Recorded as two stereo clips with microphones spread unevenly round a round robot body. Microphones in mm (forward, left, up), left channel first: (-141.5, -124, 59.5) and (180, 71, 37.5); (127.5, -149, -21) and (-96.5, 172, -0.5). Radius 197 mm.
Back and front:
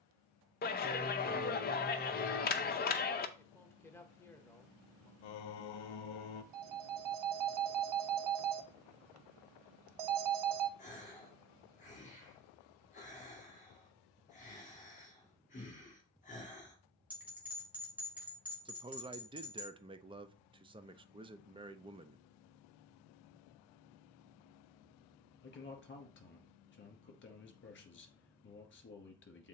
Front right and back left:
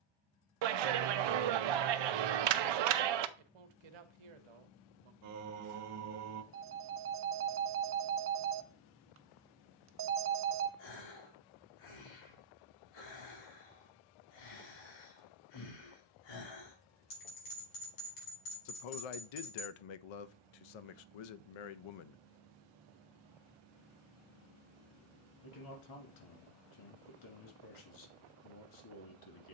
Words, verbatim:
Suppose I did dare to make love to some exquisite married woman. I cannot count time. John put down his brushes and walked slowly to the gate.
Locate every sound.
0.6 s a clap: 145° left, 0.6 m
3.4 s a man speaking: 125° left, 1.1 m
5.2 s singing: straight behind, 0.5 m
6.5 s a phone ringing: 65° left, 0.6 m
10.8 s a gasp: 75° right, 3 m
17.1 s a bell: 55° right, 4.5 m
18.6 s a man speaking: 45° right, 0.6 m
25.4 s a man speaking: 90° right, 2 m